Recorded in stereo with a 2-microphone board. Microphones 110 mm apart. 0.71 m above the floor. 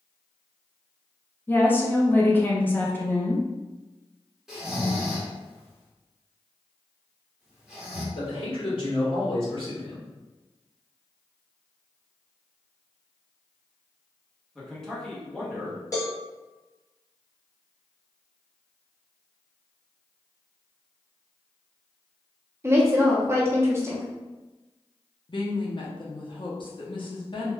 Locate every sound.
1.5 s a woman speaking: 20° left (ahead or behind), 0.6 m
4.5 s snoring: 5° right (ahead or behind), 1.2 m
8.2 s a man speaking: 55° left (ahead or behind), 1.9 m
14.6 s a man speaking: 5° left (ahead or behind), 1.0 m
15.9 s a cowbell: 30° left (ahead or behind), 1.0 m
22.6 s a woman speaking: 25° right (ahead or behind), 0.8 m
25.3 s a woman speaking: 50° left (ahead or behind), 0.7 m